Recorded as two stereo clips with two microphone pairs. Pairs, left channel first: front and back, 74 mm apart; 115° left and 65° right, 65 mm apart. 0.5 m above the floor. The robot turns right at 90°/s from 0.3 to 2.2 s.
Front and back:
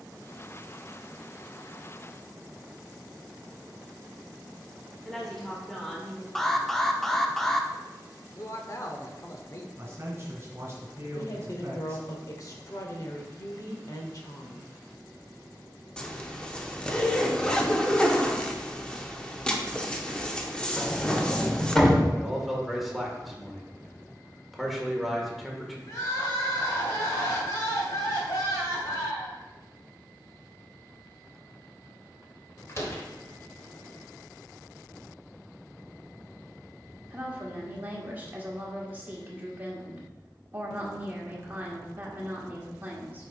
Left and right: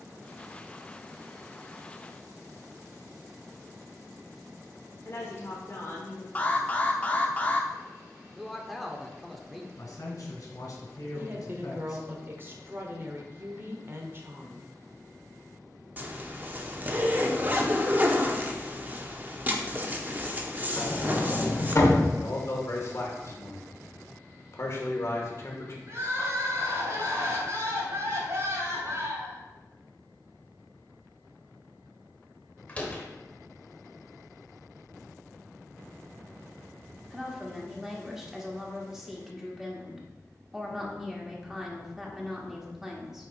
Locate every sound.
5.0 s a woman speaking: 90° left, 1.6 m
6.3 s an alarm: 85° left, 0.7 m
8.4 s a man speaking: 25° left, 1.0 m
9.8 s a man speaking: 125° left, 1.8 m
11.1 s a woman speaking: 20° right, 1.2 m
16.0 s a zipper: 70° right, 0.8 m
20.8 s a sliding door: 85° left, 1.1 m
22.1 s a man speaking: 95° left, 1.5 m
25.9 s crying: 25° right, 3.5 m
32.7 s a door slam: 50° left, 1.2 m
37.1 s a woman speaking: 140° right, 1.4 m